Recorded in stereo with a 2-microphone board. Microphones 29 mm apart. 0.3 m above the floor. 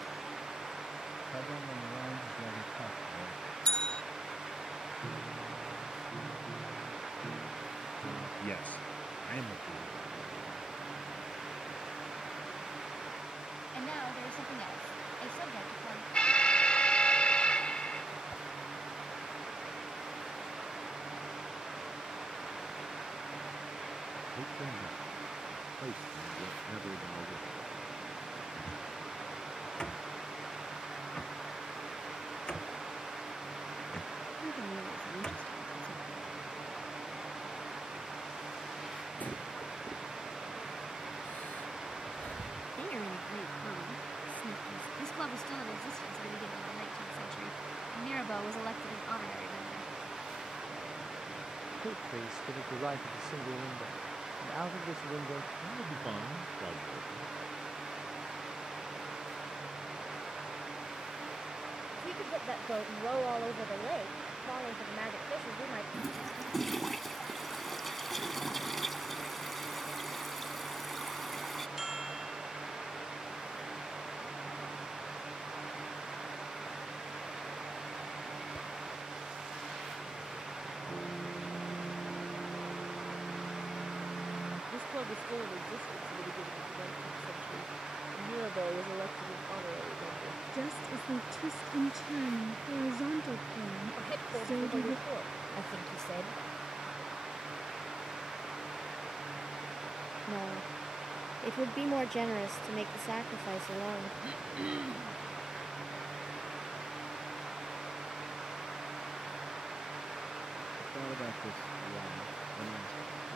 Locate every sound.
1.2 s a man speaking: 25° left (ahead or behind)
3.6 s a bell: 30° left (ahead or behind)
5.0 s a piano: 55° left (ahead or behind)
8.4 s a man speaking: 65° left (ahead or behind)
13.7 s a woman speaking: 45° left (ahead or behind)
16.1 s an alarm: 35° left (ahead or behind)
18.3 s a whoosh: 50° left (ahead or behind)
24.4 s a man speaking: 65° right (ahead or behind)
28.6 s a cupboard door: 30° left (ahead or behind)
34.4 s a woman speaking: 45° left (ahead or behind)
39.2 s breathing: 75° left (ahead or behind)
42.8 s a woman speaking: 60° left (ahead or behind)
45.0 s a woman speaking: 20° left (ahead or behind)
51.8 s a man speaking: 20° right (ahead or behind)
55.6 s a man speaking: 20° right (ahead or behind)
62.0 s a woman speaking: 5° right (ahead or behind)
65.9 s a toilet flushing: 10° left (ahead or behind)
71.8 s a chime: 5° right (ahead or behind)
78.5 s a whoosh: 75° left (ahead or behind)
80.9 s a piano: 80° left
84.7 s a woman speaking: 70° right (ahead or behind)
90.5 s a woman speaking: 10° right (ahead or behind)
94.0 s a woman speaking: 20° left (ahead or behind)
100.3 s a woman speaking: 5° left (ahead or behind)
104.2 s throat clearing: 45° right (ahead or behind)
110.8 s a man speaking: 40° left (ahead or behind)